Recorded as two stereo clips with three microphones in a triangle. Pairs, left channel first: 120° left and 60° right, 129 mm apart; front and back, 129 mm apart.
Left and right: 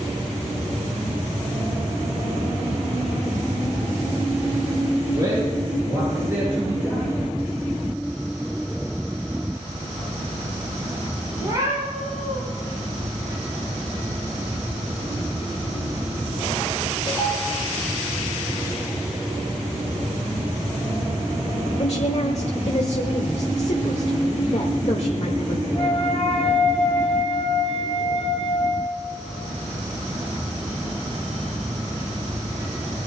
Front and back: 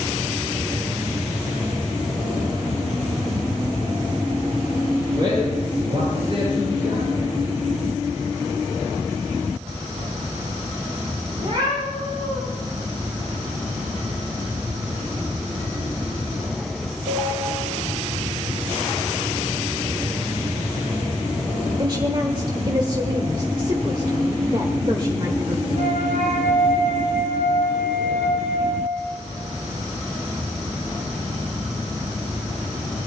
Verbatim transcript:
She announced in the serenest, simplest tone that, though she might never be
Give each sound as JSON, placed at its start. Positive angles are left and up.
{"t": 5.1, "sound": "a man speaking", "azimuth_deg": -125, "distance_m": 7.5}
{"t": 11.4, "sound": "a cat meowing", "azimuth_deg": -130, "distance_m": 8.5}
{"t": 17.1, "sound": "a ringtone", "azimuth_deg": 180, "distance_m": 5.5}
{"t": 21.8, "sound": "a woman speaking", "azimuth_deg": 130, "distance_m": 1.3}
{"t": 25.7, "sound": "a flute", "azimuth_deg": 165, "distance_m": 3.0}